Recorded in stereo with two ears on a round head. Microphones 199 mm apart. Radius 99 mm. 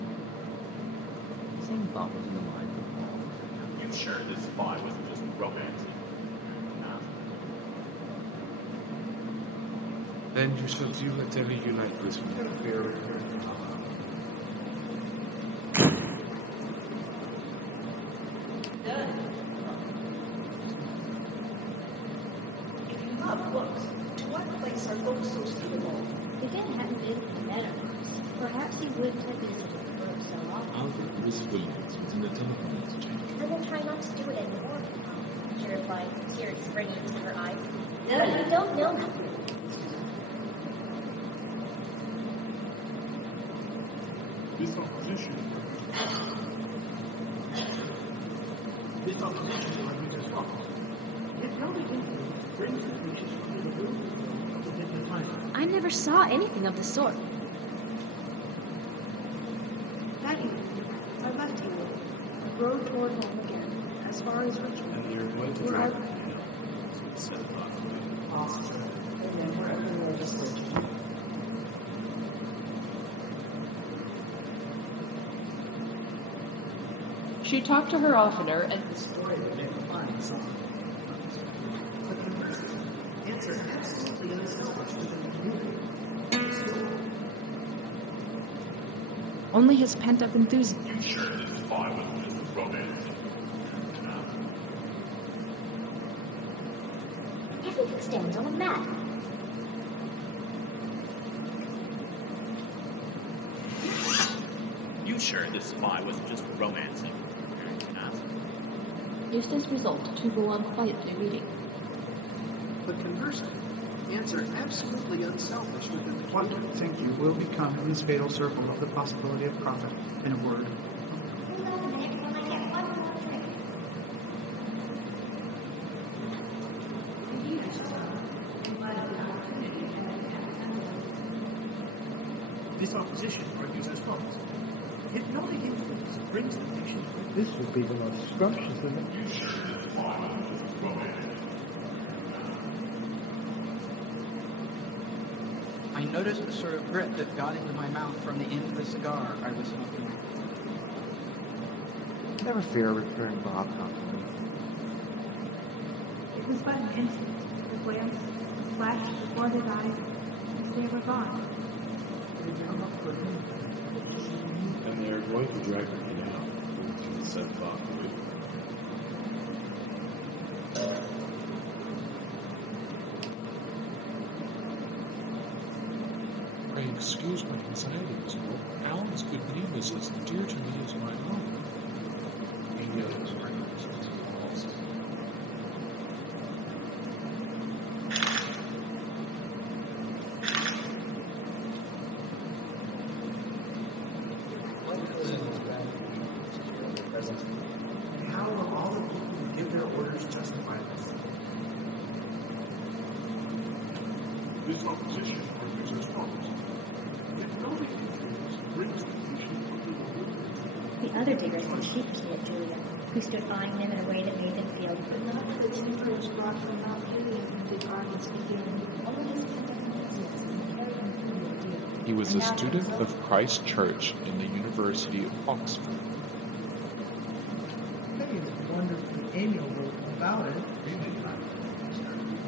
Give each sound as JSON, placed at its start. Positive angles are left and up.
{"t": 1.6, "sound": "a man speaking", "side_deg": 35, "distance_m": 0.8}
{"t": 3.8, "sound": "a man speaking", "side_deg": -15, "distance_m": 4.0}
{"t": 10.3, "sound": "a man speaking", "side_deg": -65, "distance_m": 1.1}
{"t": 12.3, "sound": "a man speaking", "side_deg": -40, "distance_m": 4.0}
{"t": 15.7, "sound": "a camera shutter", "side_deg": -10, "distance_m": 0.6}
{"t": 18.8, "sound": "a woman speaking", "side_deg": -25, "distance_m": 6.0}
{"t": 22.9, "sound": "a woman speaking", "side_deg": -35, "distance_m": 7.5}
{"t": 26.4, "sound": "a woman speaking", "side_deg": -20, "distance_m": 1.9}
{"t": 30.7, "sound": "a man speaking", "side_deg": -60, "distance_m": 1.2}
{"t": 33.4, "sound": "a woman speaking", "side_deg": -15, "distance_m": 3.0}
{"t": 38.1, "sound": "a woman speaking", "side_deg": -35, "distance_m": 4.5}
{"t": 44.6, "sound": "a man speaking", "side_deg": 35, "distance_m": 1.6}
{"t": 45.9, "sound": "a cough", "side_deg": -85, "distance_m": 6.5}
{"t": 49.0, "sound": "a man speaking", "side_deg": -20, "distance_m": 4.5}
{"t": 55.5, "sound": "a woman speaking", "side_deg": -45, "distance_m": 0.7}
{"t": 60.2, "sound": "a woman speaking", "side_deg": 35, "distance_m": 1.8}
{"t": 64.9, "sound": "a man speaking", "side_deg": 40, "distance_m": 3.5}
{"t": 68.3, "sound": "a woman speaking", "side_deg": -60, "distance_m": 3.0}
{"t": 70.7, "sound": "knocking", "side_deg": -55, "distance_m": 0.6}
{"t": 77.4, "sound": "a woman speaking", "side_deg": 20, "distance_m": 0.9}
{"t": 78.9, "sound": "a man speaking", "side_deg": -70, "distance_m": 4.0}
{"t": 82.1, "sound": "a man speaking", "side_deg": -45, "distance_m": 9.5}
{"t": 86.3, "sound": "a guitar", "side_deg": -30, "distance_m": 1.5}
{"t": 89.5, "sound": "a woman speaking", "side_deg": -55, "distance_m": 0.5}
{"t": 90.8, "sound": "a man speaking", "side_deg": -45, "distance_m": 7.5}
{"t": 97.5, "sound": "a woman speaking", "side_deg": 5, "distance_m": 3.0}
{"t": 103.5, "sound": "a zipper", "side_deg": 75, "distance_m": 0.9}
{"t": 105.0, "sound": "a man speaking", "side_deg": 45, "distance_m": 0.9}
{"t": 109.3, "sound": "a woman speaking", "side_deg": -25, "distance_m": 1.4}
{"t": 112.9, "sound": "a man speaking", "side_deg": 25, "distance_m": 3.0}
{"t": 116.3, "sound": "a man speaking", "side_deg": -80, "distance_m": 1.7}
{"t": 121.5, "sound": "a woman speaking", "side_deg": -60, "distance_m": 9.0}
{"t": 127.3, "sound": "a woman speaking", "side_deg": -75, "distance_m": 6.5}
{"t": 132.8, "sound": "a man speaking", "side_deg": -40, "distance_m": 2.0}
{"t": 137.3, "sound": "a man speaking", "side_deg": 40, "distance_m": 0.6}
{"t": 139.1, "sound": "a man speaking", "side_deg": -75, "distance_m": 6.5}
{"t": 145.9, "sound": "a man speaking", "side_deg": 0, "distance_m": 1.5}
{"t": 152.4, "sound": "a man speaking", "side_deg": 20, "distance_m": 0.7}
{"t": 156.3, "sound": "a woman speaking", "side_deg": -70, "distance_m": 1.7}
{"t": 162.4, "sound": "a man speaking", "side_deg": -15, "distance_m": 7.5}
{"t": 164.8, "sound": "a man speaking", "side_deg": -35, "distance_m": 1.2}
{"t": 170.8, "sound": "a cowbell", "side_deg": -25, "distance_m": 6.5}
{"t": 176.7, "sound": "a man speaking", "side_deg": -30, "distance_m": 0.7}
{"t": 182.7, "sound": "a man speaking", "side_deg": -55, "distance_m": 5.0}
{"t": 188.1, "sound": "a camera shutter", "side_deg": -60, "distance_m": 2.5}
{"t": 194.8, "sound": "a man speaking", "side_deg": 25, "distance_m": 5.5}
{"t": 198.1, "sound": "a man speaking", "side_deg": -70, "distance_m": 6.0}
{"t": 204.6, "sound": "a man speaking", "side_deg": -25, "distance_m": 3.0}
{"t": 211.0, "sound": "a woman speaking", "side_deg": -35, "distance_m": 1.8}
{"t": 215.1, "sound": "a woman speaking", "side_deg": -65, "distance_m": 4.0}
{"t": 219.0, "sound": "a woman speaking", "side_deg": -30, "distance_m": 7.5}
{"t": 222.1, "sound": "a man speaking", "side_deg": -25, "distance_m": 0.6}
{"t": 228.2, "sound": "a woman speaking", "side_deg": 40, "distance_m": 1.1}
{"t": 230.8, "sound": "a man speaking", "side_deg": -20, "distance_m": 6.0}